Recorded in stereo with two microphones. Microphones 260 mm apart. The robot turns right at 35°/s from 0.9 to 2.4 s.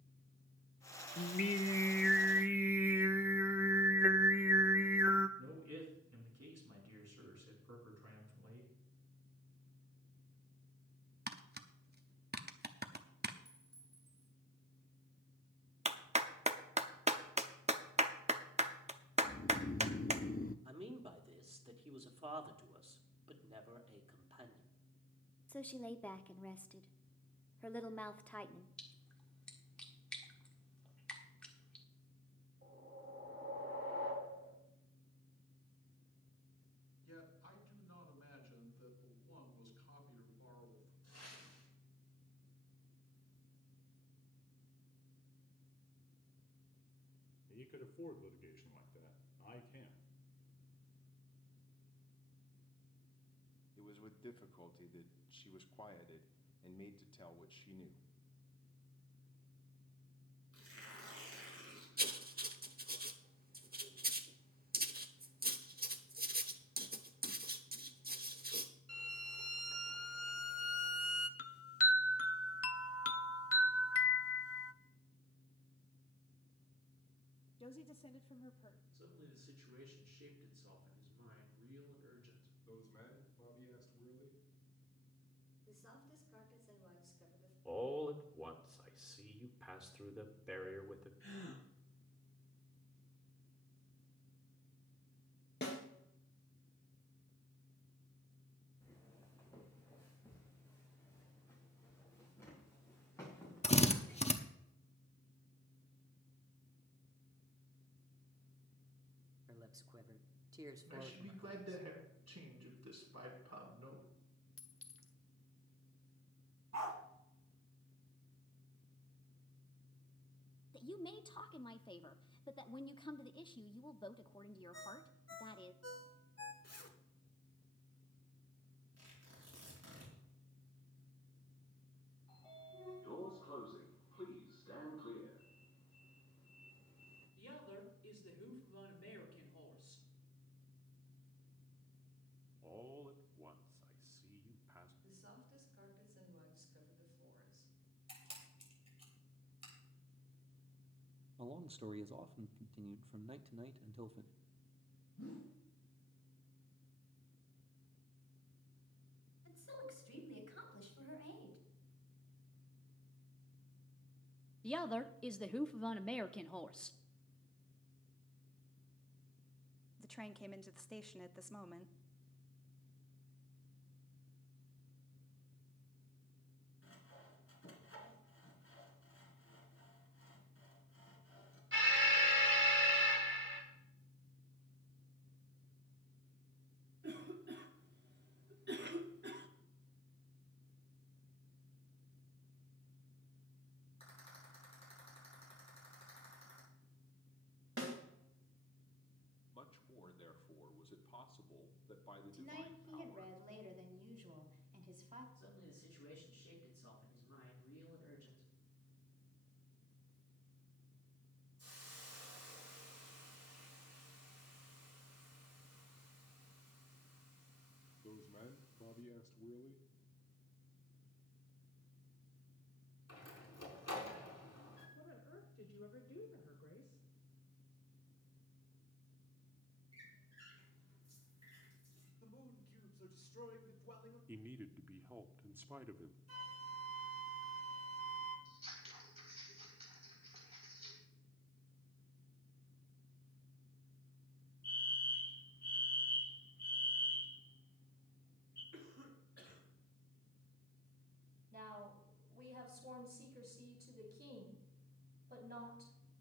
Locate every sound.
1.2 s singing: 145° left, 0.8 m; by 5.3 s 170° right, 0.8 m
5.4 s a man speaking: 75° right (ahead or behind), 5 m
11.3 s tapping: 40° right (ahead or behind), 0.7 m
13.4 s a clink: 80° left, 5 m
15.8 s a clap: 25° right (ahead or behind), 0.7 m
19.2 s snoring: 35° left (ahead or behind), 0.6 m
20.6 s a man speaking: 20° right (ahead or behind), 1.7 m
25.5 s a woman speaking: 5° left (ahead or behind), 0.8 m
28.8 s a splash: 5° left (ahead or behind), 1.7 m
32.6 s a whoosh: 50° right (ahead or behind), 2.5 m
37.0 s a man speaking: 75° left (ahead or behind), 4 m
41.0 s a whoosh: 70° left (ahead or behind), 6.5 m
47.5 s a man speaking: 35° left (ahead or behind), 1.3 m
53.8 s a man speaking: 20° left (ahead or behind), 1.0 m
60.5 s tearing paper: 60° right (ahead or behind), 3.5 m
62.0 s writing: 35° right (ahead or behind), 0.9 m
68.9 s a violin: 65° right (ahead or behind), 0.9 m
71.4 s a chime: 60° left (ahead or behind), 0.6 m
77.6 s a woman speaking: 20° left (ahead or behind), 0.9 m
78.9 s a man speaking: 75° right (ahead or behind), 7 m
82.7 s a man speaking: 15° left (ahead or behind), 6.5 m
85.7 s a woman speaking: centre (ahead or behind), 6.5 m
87.7 s a man speaking: centre (ahead or behind), 1.6 m
91.2 s a gasp: 55° left (ahead or behind), 4 m
95.6 s a snare drum: 40° left (ahead or behind), 4 m
98.8 s footsteps: 10° left (ahead or behind), 3 m
103.6 s a drill: 25° left (ahead or behind), 0.9 m
109.5 s a man speaking: 15° right (ahead or behind), 1.0 m
110.9 s a man speaking: 80° right, 5 m
114.6 s a clink: 55° left (ahead or behind), 0.9 m
116.7 s a dog barking: 75° right (ahead or behind), 1.7 m
120.7 s a woman speaking: 15° left (ahead or behind), 0.7 m
124.7 s a ringtone: 70° left (ahead or behind), 1.5 m
126.6 s a zipper: 70° left (ahead or behind), 1.2 m
129.0 s tearing paper: 80° right, 5.5 m
132.3 s a sliding door: 20° left (ahead or behind), 5.5 m
137.4 s a woman speaking: 70° left (ahead or behind), 4.5 m
142.6 s a man speaking: 10° right (ahead or behind), 0.9 m
145.0 s a woman speaking: 55° right (ahead or behind), 4.5 m
148.1 s a camera shutter: 25° right (ahead or behind), 3.5 m
151.4 s a man speaking: 25° right (ahead or behind), 0.6 m
155.2 s a whoosh: 55° left (ahead or behind), 6 m
159.4 s a woman speaking: 75° left (ahead or behind), 4 m
164.6 s a woman speaking: 5° left (ahead or behind), 0.6 m
170.0 s a woman speaking: centre (ahead or behind), 0.6 m
176.8 s sawing: 55° left (ahead or behind), 3 m
181.7 s an alarm: 50° right (ahead or behind), 2.5 m
187.0 s a cough: 40° right (ahead or behind), 1.1 m
194.0 s a rattle: 25° left (ahead or behind), 6 m
197.8 s a snare drum: 60° right (ahead or behind), 3 m
199.5 s a man speaking: 20° left (ahead or behind), 1.3 m
202.3 s a woman speaking: 30° right (ahead or behind), 2.5 m
205.3 s a man speaking: 60° left (ahead or behind), 6.5 m
211.6 s a hiss: 65° right (ahead or behind), 7.5 m
218.0 s a man speaking: 30° left (ahead or behind), 0.8 m
223.1 s a door slam: 70° left (ahead or behind), 4.5 m
225.0 s a woman speaking: 60° left (ahead or behind), 1.5 m
229.9 s a squeak: 75° right (ahead or behind), 6 m
232.2 s a man speaking: 35° left (ahead or behind), 2 m
234.3 s a man speaking: 10° right (ahead or behind), 0.8 m
236.3 s a flute: 55° left (ahead or behind), 7 m
238.4 s scissors: 25° right (ahead or behind), 3.5 m
244.6 s a fire alarm: 35° left (ahead or behind), 5.5 m
248.7 s a cough: 75° right (ahead or behind), 7 m
251.5 s a woman speaking: 40° right (ahead or behind), 4.5 m